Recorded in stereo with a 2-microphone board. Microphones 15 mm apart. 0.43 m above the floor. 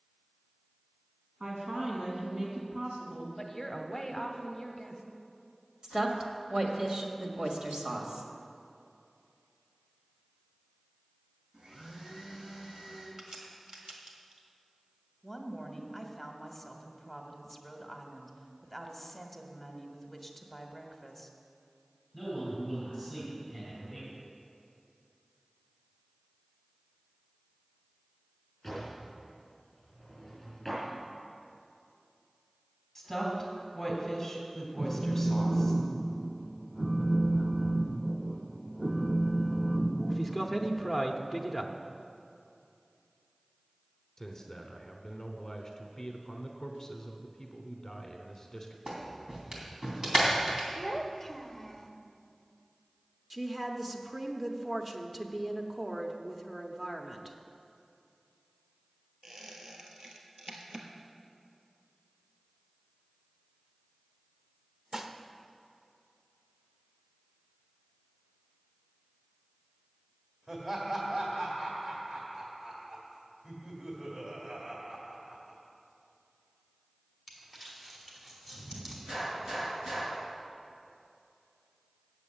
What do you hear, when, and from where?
1.4 s a woman speaking: 65° right (ahead or behind), 3.5 m; by 3.3 s 75° right (ahead or behind), 3 m
3.4 s a woman speaking: 25° left (ahead or behind), 0.9 m
5.8 s a woman speaking: 60° right (ahead or behind), 1.5 m
11.5 s a blender: 85° right, 4 m
13.2 s a crack: 45° right (ahead or behind), 1.7 m
15.2 s a woman speaking: 5° left (ahead or behind), 1.1 m
22.1 s a man speaking: centre (ahead or behind), 4 m
28.6 s a drawer: 15° left (ahead or behind), 4 m
33.0 s a woman speaking: 15° left (ahead or behind), 2 m
34.8 s a phone buzzing: 30° right (ahead or behind), 1.3 m
40.1 s a man speaking: 10° right (ahead or behind), 0.8 m
44.2 s a man speaking: 35° left (ahead or behind), 1.0 m
48.9 s a clap: 50° right (ahead or behind), 3 m
50.8 s a child speaking: 5° left (ahead or behind), 1.2 m
53.3 s a woman speaking: 15° right (ahead or behind), 0.8 m
59.2 s a squeak: 45° right (ahead or behind), 1.4 m
64.9 s dishes clattering: 40° right (ahead or behind), 0.6 m
70.5 s laughter: 45° right (ahead or behind), 1.9 m
77.3 s crumpling: 15° right (ahead or behind), 2.5 m
79.1 s a gunshot: 65° right (ahead or behind), 4.5 m